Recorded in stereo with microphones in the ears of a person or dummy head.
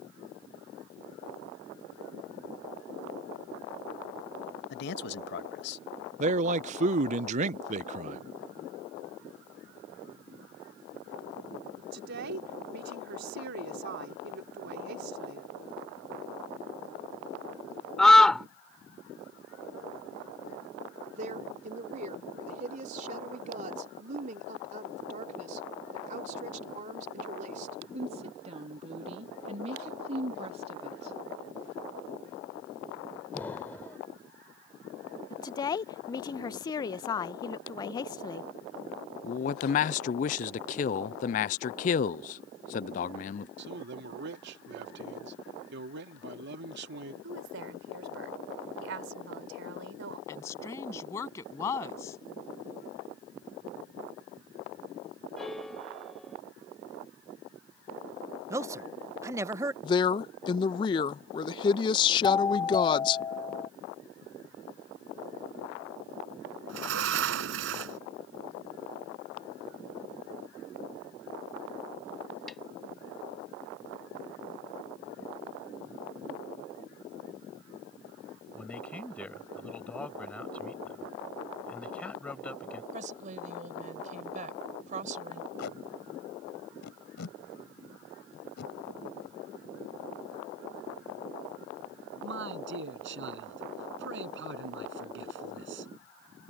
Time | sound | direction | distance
4.7 | a man speaking | 65° left (ahead or behind) | ?
6.2 | a man speaking | 45° right (ahead or behind) | ?
11.8 | a woman speaking | 60° right (ahead or behind) | ?
18.0 | a scream | 5° left (ahead or behind) | ?
21.1 | a woman speaking | 50° right (ahead or behind) | ?
27.9 | a woman speaking | 40° right (ahead or behind) | ?
33.3 | an explosion | 10° left (ahead or behind) | ?
35.3 | a woman speaking | 25° left (ahead or behind) | ?
39.2 | a man speaking | 45° left (ahead or behind) | ?
43.6 | a man speaking | 70° right (ahead or behind) | ?
47.2 | a woman speaking | 70° right (ahead or behind) | ?
50.3 | a woman speaking | 15° left (ahead or behind) | ?
55.4 | a piano | centre (ahead or behind) | ?
58.5 | a man speaking | 20° right (ahead or behind) | ?
59.8 | a woman speaking | 30° left (ahead or behind) | ?
62.2 | a doorbell | 30° left (ahead or behind) | ?
66.7 | a sliding door | 75° right (ahead or behind) | ?
72.5 | a snare drum | centre (ahead or behind) | ?
78.5 | a man speaking | 10° left (ahead or behind) | ?
82.9 | a woman speaking | 50° right (ahead or behind) | ?
85.6 | tape being pulled | 70° left (ahead or behind) | ?
92.2 | a man speaking | 75° right (ahead or behind) | ?